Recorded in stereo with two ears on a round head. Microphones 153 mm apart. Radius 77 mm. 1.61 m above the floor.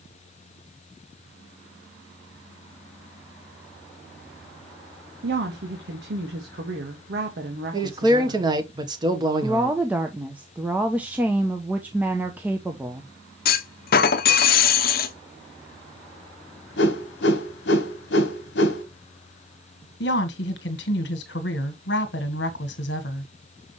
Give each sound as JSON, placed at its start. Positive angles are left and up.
{"t": 5.2, "sound": "a woman speaking", "side_deg": -65, "distance_m": 1.6}
{"t": 7.7, "sound": "a man speaking", "side_deg": -25, "distance_m": 1.4}
{"t": 9.4, "sound": "a woman speaking", "side_deg": -10, "distance_m": 0.8}
{"t": 13.4, "sound": "a clunk", "side_deg": 60, "distance_m": 0.8}
{"t": 16.8, "sound": "a whoosh", "side_deg": 70, "distance_m": 1.5}
{"t": 20.0, "sound": "a woman speaking", "side_deg": 65, "distance_m": 1.7}